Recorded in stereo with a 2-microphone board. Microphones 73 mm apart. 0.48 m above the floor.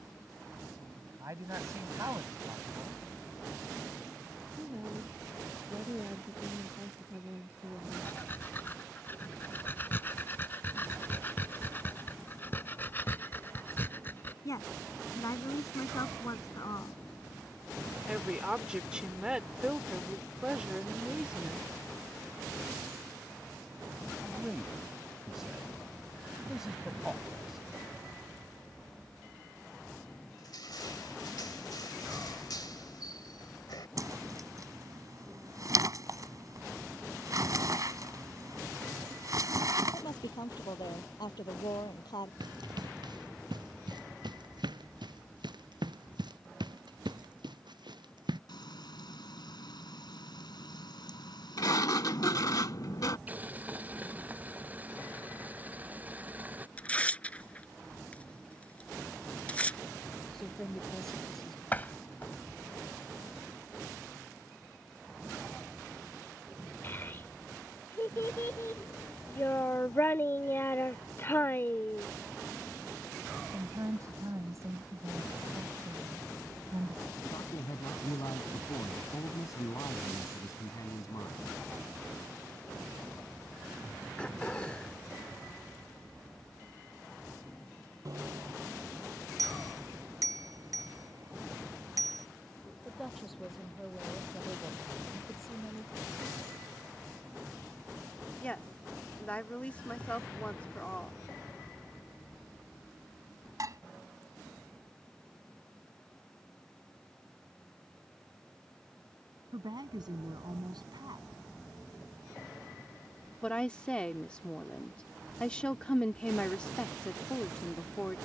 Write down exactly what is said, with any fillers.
I do not see how it is possible. Who knows? Maybe I'd become uncomfortable and feel Yes, and I released myself once for all. Every object she met filled her with pleasure and amazement. Wait, he said. This is preposterous. It must be comfortable there, after the roar and clatter. From the precipices. You're running out of time. From time to time, Saint Hubert spoke to him, and Doctor had not realized before the boldness and liveliness of his companion's mind. The Duchess was in her way a clever woman, and could see many things. Yes, and I've released myself once for all. Her bag is in there almost packed. But I say, Miss Morland, I shall come and pay my respects at Fullerton before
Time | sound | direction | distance
1.2 | a man speaking | 45° right (ahead or behind) | ?
4.6 | a woman speaking | 20° right (ahead or behind) | ?
8.1 | breathing | 30° left (ahead or behind) | ?
14.4 | a woman speaking | 50° left (ahead or behind) | ?
18.1 | a woman speaking | 10° right (ahead or behind) | ?
24.2 | a man speaking | 5° right (ahead or behind) | ?
30.4 | crushing | 65° left (ahead or behind) | ?
34.0 | a whoosh | 50° right (ahead or behind) | ?
39.9 | a woman speaking | 70° left (ahead or behind) | ?
42.4 | running footsteps | 75° right (ahead or behind) | ?
48.5 | frying | 80° left | ?
51.6 | a sliding door | 55° left (ahead or behind) | ?
53.3 | boiling | 25° right (ahead or behind) | ?
56.8 | tearing paper | 20° left (ahead or behind) | ?
60.3 | a woman speaking | 5° left (ahead or behind) | ?
61.7 | a door slam | 25° left (ahead or behind) | ?
66.8 | a child speaking | 35° left (ahead or behind) | ?
73.5 | a woman speaking | 50° right (ahead or behind) | ?
77.2 | a man speaking | 55° left (ahead or behind) | ?
84.2 | throat clearing | 15° left (ahead or behind) | ?
88.0 | a bicycle bell | 55° right (ahead or behind) | ?
92.8 | a woman speaking | centre (ahead or behind) | ?
98.4 | a woman speaking | 20° left (ahead or behind) | ?
103.6 | dishes clattering | 50° right (ahead or behind) | ?
109.5 | a woman speaking | 75° right (ahead or behind) | ?
113.4 | a woman speaking | 15° left (ahead or behind) | ?